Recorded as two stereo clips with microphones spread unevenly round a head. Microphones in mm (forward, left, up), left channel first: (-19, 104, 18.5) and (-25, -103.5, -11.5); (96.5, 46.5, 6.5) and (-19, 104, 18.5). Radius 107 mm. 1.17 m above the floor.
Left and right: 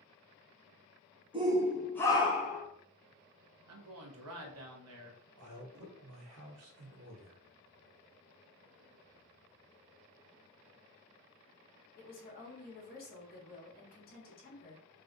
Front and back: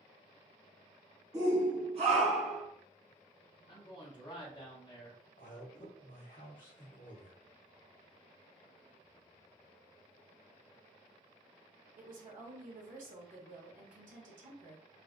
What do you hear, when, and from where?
1.3 s a shout: 140° right, 0.8 m; by 2.6 s 135° left, 1.0 m
3.7 s a man speaking: 95° right, 0.8 m
5.4 s a man speaking: 75° right, 1.0 m
12.0 s a woman speaking: 135° left, 1.3 m